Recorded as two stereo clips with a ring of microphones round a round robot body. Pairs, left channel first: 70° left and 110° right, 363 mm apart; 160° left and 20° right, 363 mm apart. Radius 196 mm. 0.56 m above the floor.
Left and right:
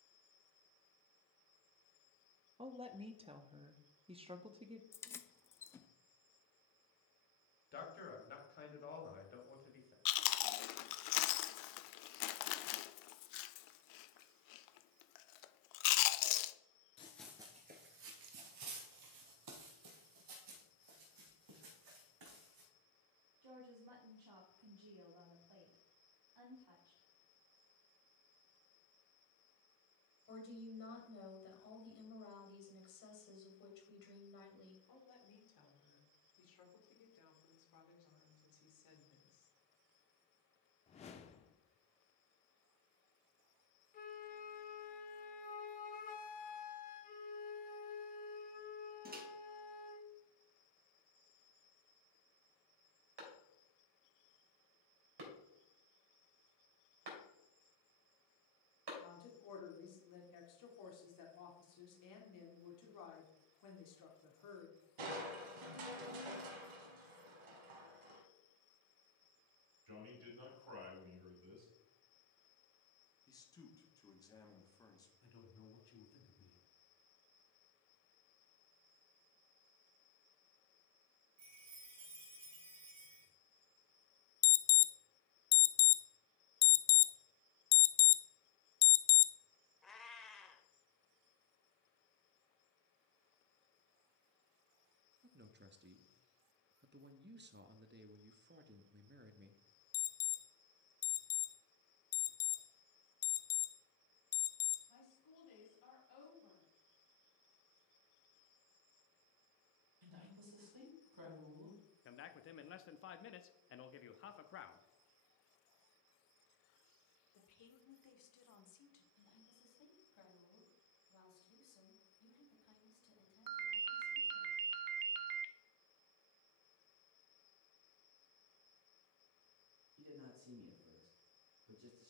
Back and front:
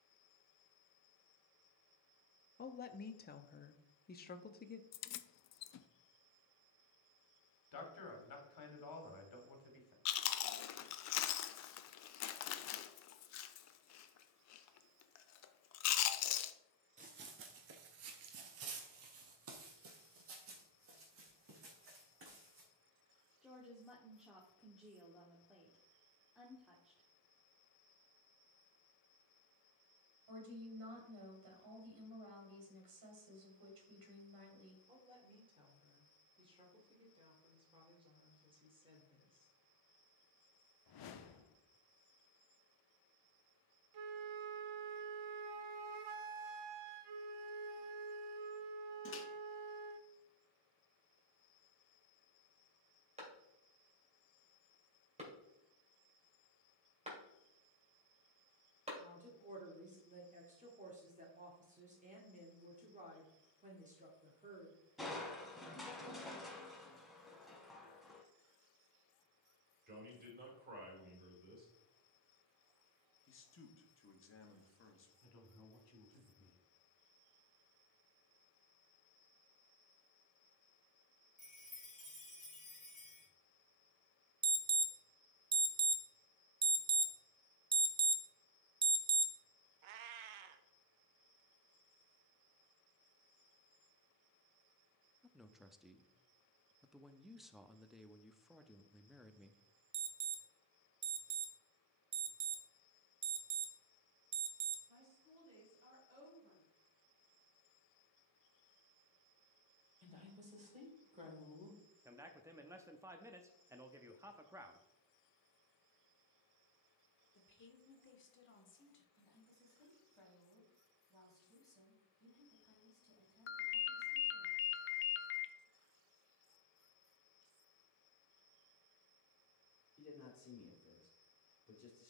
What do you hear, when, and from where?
2.6 s a woman speaking: 170° right, 0.7 m
4.9 s keys jangling: 150° left, 0.5 m
7.7 s a man speaking: 130° left, 1.9 m
10.1 s chewing: 105° left, 0.5 m
17.0 s running footsteps: 20° left, 0.5 m; by 22.7 s 80° right, 3 m
23.4 s a woman speaking: 110° right, 1.3 m
30.3 s a woman speaking: 10° left, 2 m
34.9 s a woman speaking: 50° left, 2.5 m
40.9 s a whoosh: 140° left, 0.8 m
43.9 s a flute: straight ahead, 0.8 m
49.0 s a microwave: 165° right, 1.1 m
53.2 s a clap: 95° right, 2.5 m
59.0 s a woman speaking: 45° left, 1.9 m
65.0 s crushing: 110° right, 1.1 m
69.9 s a man speaking: 85° right, 3.5 m
73.3 s a man speaking: 140° left, 1.4 m
75.2 s a man speaking: 120° left, 2.5 m
81.4 s a chime: 115° right, 2.5 m
84.4 s an alarm: 55° left, 0.6 m
89.8 s a cat meowing: 20° right, 0.7 m
95.2 s a man speaking: 110° right, 0.6 m
99.9 s an alarm: 35° left, 0.9 m
104.9 s a woman speaking: 55° left, 4 m
110.0 s a woman speaking: 90° right, 3 m
112.0 s a man speaking: 55° left, 0.7 m
117.3 s a woman speaking: 100° left, 1.7 m
119.2 s a woman speaking: 75° left, 4 m
123.5 s a ringtone: 145° right, 0.5 m
130.0 s a man speaking: 140° right, 2.5 m